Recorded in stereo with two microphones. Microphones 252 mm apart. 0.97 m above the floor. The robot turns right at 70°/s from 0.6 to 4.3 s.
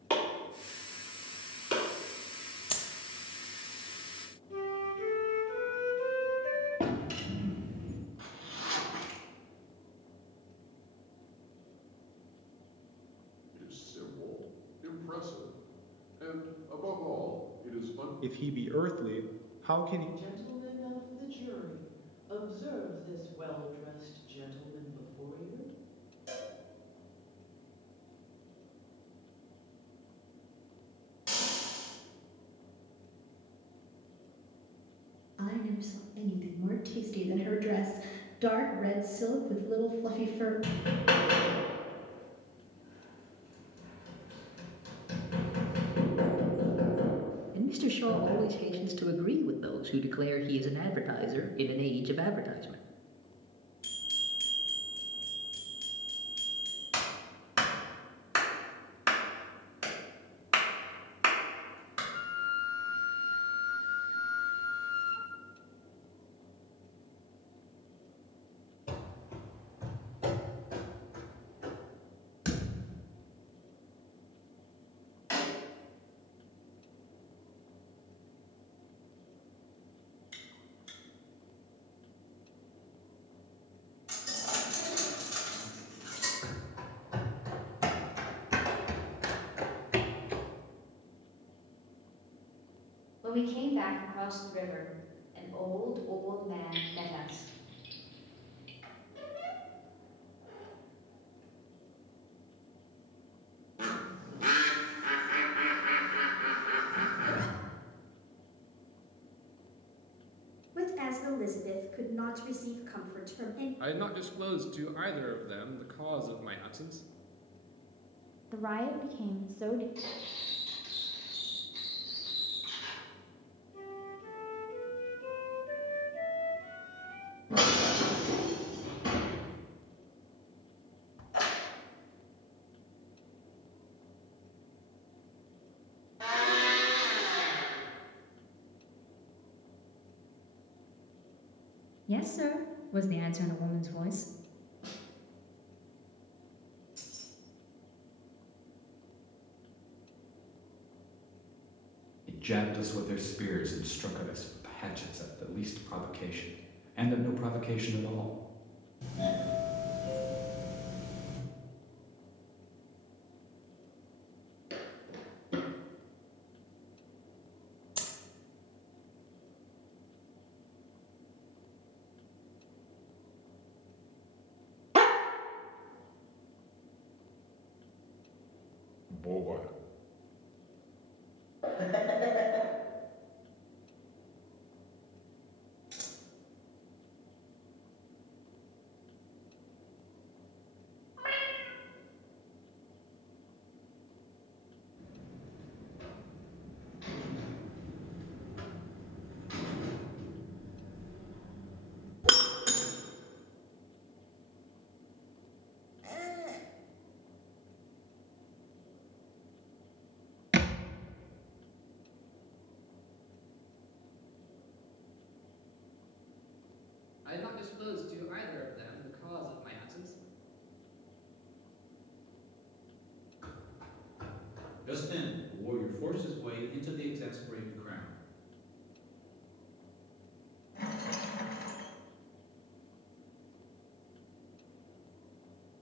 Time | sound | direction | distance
0.1 | chopping | 5° left (ahead or behind) | 2.5 m
2.7 | a dropped coin | 20° left (ahead or behind) | 0.5 m
4.5 | a flute | 30° left (ahead or behind) | 1.2 m
6.8 | a drawer | 30° right (ahead or behind) | 1.1 m
8.2 | a zipper | 55° right (ahead or behind) | 1.0 m
13.5 | a man speaking | 70° right (ahead or behind) | 1.7 m
18.2 | a man speaking | 50° right (ahead or behind) | 0.5 m
20.2 | a woman speaking | 25° right (ahead or behind) | 3 m
26.3 | a cowbell | 50° right (ahead or behind) | 2.5 m
31.3 | frying | 50° left (ahead or behind) | 1.5 m
35.4 | a woman speaking | 40° right (ahead or behind) | 1.7 m
40.6 | hammering | 70° left (ahead or behind) | 1.2 m
47.5 | a man speaking | 75° right (ahead or behind) | 0.6 m
53.8 | a bell | 40° left (ahead or behind) | 1.1 m
56.9 | a clap | 85° right | 1.8 m
62.1 | a flute | 30° left (ahead or behind) | 1.3 m
68.9 | running footsteps | 35° left (ahead or behind) | 1.2 m
72.5 | a thud | 70° right (ahead or behind) | 2 m
75.3 | a snare drum | 10° left (ahead or behind) | 1.5 m
80.3 | chewing | 55° right (ahead or behind) | 1.8 m
84.1 | a dropped coin | 70° right (ahead or behind) | 1.8 m
86.4 | running footsteps | 15° right (ahead or behind) | 2.5 m
93.2 | a woman speaking | 25° right (ahead or behind) | 3 m
96.7 | keys jangling | 45° right (ahead or behind) | 1.3 m
98.8 | a squeak | 50° right (ahead or behind) | 1.8 m
103.8 | a bird | 30° right (ahead or behind) | 1.1 m
107.2 | a zipper | 35° left (ahead or behind) | 0.7 m
110.8 | a woman speaking | 40° right (ahead or behind) | 1.1 m
113.8 | a man speaking | 55° right (ahead or behind) | 0.5 m
118.5 | a woman speaking | 5° right (ahead or behind) | 1.0 m
120.0 | cutlery clinking | 25° right (ahead or behind) | 2.5 m
123.7 | a flute | 30° left (ahead or behind) | 0.8 m
127.5 | breaking glass | 20° right (ahead or behind) | 3 m
131.2 | a crack | 75° left (ahead or behind) | 0.7 m
136.2 | a blender | 15° right (ahead or behind) | 3 m
142.1 | a woman speaking | 45° left (ahead or behind) | 0.6 m
144.8 | a snare drum | 65° right (ahead or behind) | 1.9 m
147.0 | keys jangling | 70° right (ahead or behind) | 2.5 m
152.3 | a man speaking | 5° left (ahead or behind) | 1.5 m
159.0 | a doorbell | 30° left (ahead or behind) | 1.2 m
164.7 | footsteps | 45° right (ahead or behind) | 1.2 m
168.0 | a dropped coin | 20° right (ahead or behind) | 0.6 m
174.9 | a dog barking | 25° right (ahead or behind) | 0.7 m
179.1 | a man speaking | 5° left (ahead or behind) | 0.6 m
181.6 | laughter | 20° left (ahead or behind) | 1.2 m
185.9 | scissors | 45° right (ahead or behind) | 0.7 m
191.2 | a cat meowing | 85° right | 2.5 m
195.0 | a buzzer | 50° left (ahead or behind) | 1.8 m
197.6 | a buzzer | 55° right (ahead or behind) | 1.0 m
202.2 | breaking glass | 55° right (ahead or behind) | 0.8 m
206.0 | a squeak | 10° right (ahead or behind) | 0.8 m
210.5 | a thud | 45° right (ahead or behind) | 0.6 m
217.2 | a man speaking | 85° right | 1.6 m
223.4 | running footsteps | 70° right (ahead or behind) | 2.5 m
224.9 | a man speaking | 40° right (ahead or behind) | 3 m
230.8 | a rattle | 40° left (ahead or behind) | 0.8 m